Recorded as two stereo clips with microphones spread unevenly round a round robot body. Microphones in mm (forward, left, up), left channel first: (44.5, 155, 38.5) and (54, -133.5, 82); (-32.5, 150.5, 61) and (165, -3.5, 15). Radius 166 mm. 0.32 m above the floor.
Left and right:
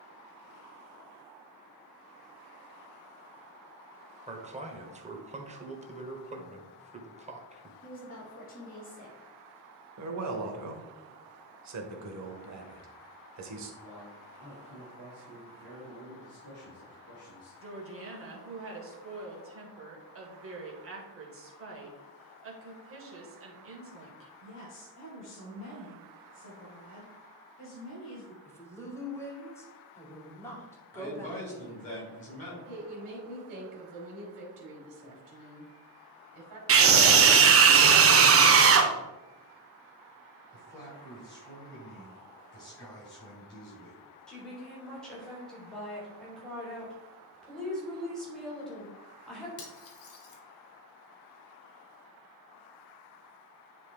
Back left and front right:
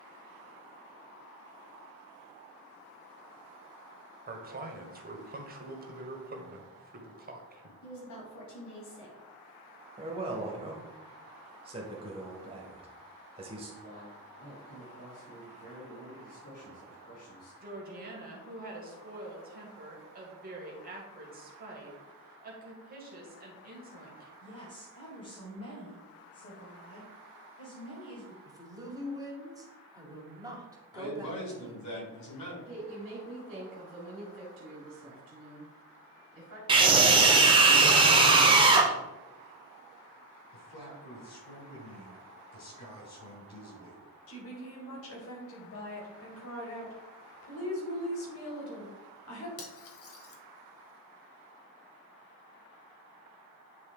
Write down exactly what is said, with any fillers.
Our clients were punctual to their appointment for the talk. He was about fourteen days sick. Farewell, Otto, said the good old abbot, as he smiled. I have come across with very little discussions of questions. Georgiana, who had a spoiled temper, a very acrid spite, a capricious and insolent. Yes, ever so many, said the lad. As many as if Lulu wins, I will not go I back. I advised them then as a matter. Hey, you make me think of the winning victory this afternoon. If I... The flat earth swung beneath, the sky swung dizzily. She became much affected by it and cried out, "Please release me a little. I have..."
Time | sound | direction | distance
4.3 | a man speaking | 20° right | 1.5 m
7.8 | a woman speaking | 150° left | 2.5 m
10.0 | a man speaking | 90° right | 1.3 m
13.8 | a man speaking | 120° left | 3 m
17.6 | a woman speaking | 55° right | 2 m
24.4 | a woman speaking | 120° left | 1.9 m
28.4 | a woman speaking | 20° left | 2 m
30.9 | a man speaking | 155° left | 4 m
32.7 | a woman speaking | 75° right | 2.5 m
36.7 | a scream | 80° right | 1.0 m
40.5 | a man speaking | 165° left | 3 m
44.3 | a woman speaking | 175° left | 2.5 m
49.6 | cutlery clinking | 115° left | 1.3 m